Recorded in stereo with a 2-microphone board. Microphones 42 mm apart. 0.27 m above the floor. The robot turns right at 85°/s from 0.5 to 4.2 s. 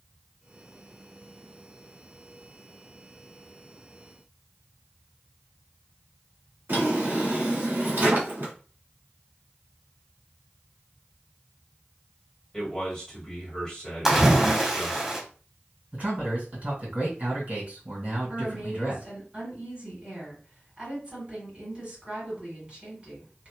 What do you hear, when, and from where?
6.7 s a drawer: 60° right (ahead or behind), 1.4 m
12.5 s a man speaking: 15° left (ahead or behind), 1.4 m
14.1 s a splash: 10° right (ahead or behind), 0.7 m
15.9 s a man speaking: 45° right (ahead or behind), 1.9 m
18.3 s a woman speaking: 30° right (ahead or behind), 1.9 m